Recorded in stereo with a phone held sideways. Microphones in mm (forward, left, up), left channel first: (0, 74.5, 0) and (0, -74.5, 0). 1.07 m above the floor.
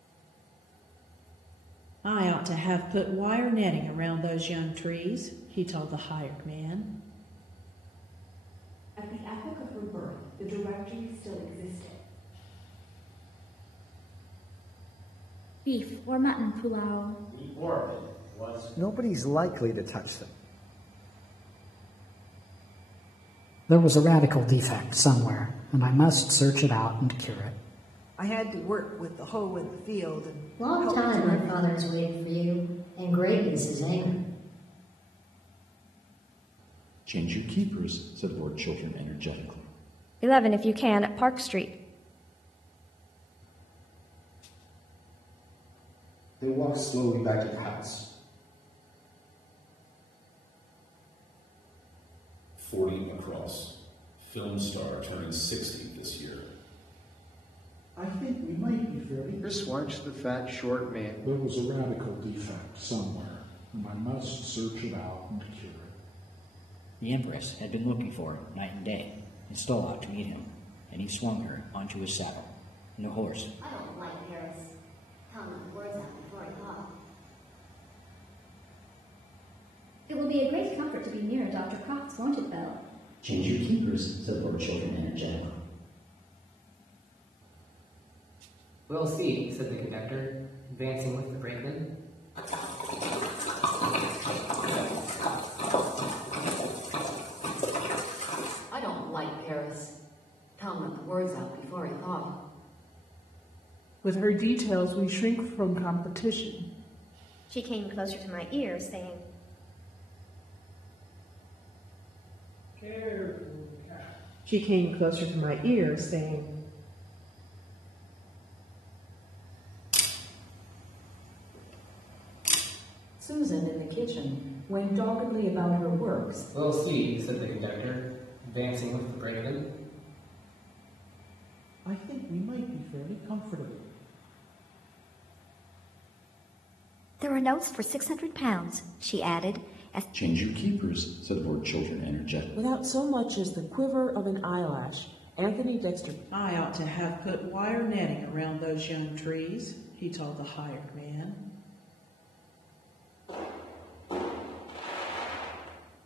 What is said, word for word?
"I ought to have put wire netting around those young trees," he told the hired man. At the epoch of her birth, the directory still existed. Beef or mutton, Pulau? The orbit was... Nobody's likely to touch them. There was a radical defect somewhere, and I must search it out and cure it. I had to work with the hoe in the field. And Long time my father's waited for you, and great is his anger. "Change your keepers," said Lord Chiltern energetically. Eleven, if you can, at Park Street. They walked slowly back to the house. Forty across. Film star turning sixty this year. "I think we might be fairly..." This watched the fat, short man. "There was a radical defect somewhere, and I must search it out and cure it." The Empress had been looking for him night and day, and stole out to meet him, and he swung her onto his saddle, and the horse... "I don't like Paris. Tell me the words out before I talk." "It will be a great comfort to be near Doctor Cox, won't it, Belle?" "Change your keepers," said Lord Chiltern energetically. "We'll see," said the conductor, advancing with the brakeman. "I don't like Paris. Tell me the words out before I thought." "With her details, we shrink from competition." She came closer to my ear, saying, "Careful, cat." She came closer to my ear, saying, Susan, in the kitchen, went doggedly about her works. "We'll see," said the conductor, advancing with the brakeman. "I think we might be fairly comfortable." "There are notes for six hundred pounds, she added. As "Change your keepers," said Lord Chiltern energetically. Without so much as the quiver of an eyelash, Anthony Dexter... "I ought to have put wire netting around those young trees," he told the hired man.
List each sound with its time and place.
2.0 s a woman speaking: 60° right (ahead or behind), 0.9 m
9.0 s a woman speaking: 10° right (ahead or behind), 5 m
15.7 s a woman speaking: 80° left, 1.0 m
17.3 s a man speaking: 25° left (ahead or behind), 8 m
18.8 s a man speaking: 15° left (ahead or behind), 0.6 m
23.7 s a man speaking: 20° left (ahead or behind), 0.7 m
28.2 s a woman speaking: 15° left (ahead or behind), 1.4 m
30.6 s a woman speaking: 30° left (ahead or behind), 3.5 m
37.1 s a man speaking: 60° right (ahead or behind), 1.3 m
40.2 s a woman speaking: centre (ahead or behind), 0.5 m
46.4 s a man speaking: 25° left (ahead or behind), 3.5 m
52.6 s a man speaking: 80° left, 3.5 m
58.0 s a man speaking: 20° right (ahead or behind), 3.5 m
59.4 s a man speaking: 5° left (ahead or behind), 1.7 m
61.2 s a man speaking: 40° right (ahead or behind), 1.4 m
67.0 s a man speaking: 55° left (ahead or behind), 1.1 m
73.6 s a woman speaking: 15° right (ahead or behind), 4.5 m
80.1 s a woman speaking: 60° right (ahead or behind), 1.5 m
83.2 s a man speaking: 80° right, 6.5 m
88.9 s a man speaking: 15° right (ahead or behind), 4 m
92.4 s a splash: 50° left (ahead or behind), 1.6 m
98.7 s a woman speaking: 15° left (ahead or behind), 3.5 m
104.0 s a woman speaking: 20° left (ahead or behind), 1.1 m
107.5 s a woman speaking: 10° left (ahead or behind), 1.2 m
112.8 s a woman speaking: 65° left (ahead or behind), 8.5 m
114.5 s a woman speaking: 65° right (ahead or behind), 0.8 m
119.9 s a camera shutter: 60° left (ahead or behind), 1.3 m
123.2 s a woman speaking: 25° right (ahead or behind), 3 m
126.5 s a man speaking: 35° right (ahead or behind), 5 m
131.8 s a man speaking: 45° right (ahead or behind), 1.3 m
137.2 s a woman speaking: 10° left (ahead or behind), 0.6 m
140.2 s a man speaking: 65° left (ahead or behind), 1.4 m
142.6 s a woman speaking: 25° right (ahead or behind), 0.9 m
146.3 s a woman speaking: 75° left (ahead or behind), 1.5 m
153.3 s a pop: 35° left (ahead or behind), 2.5 m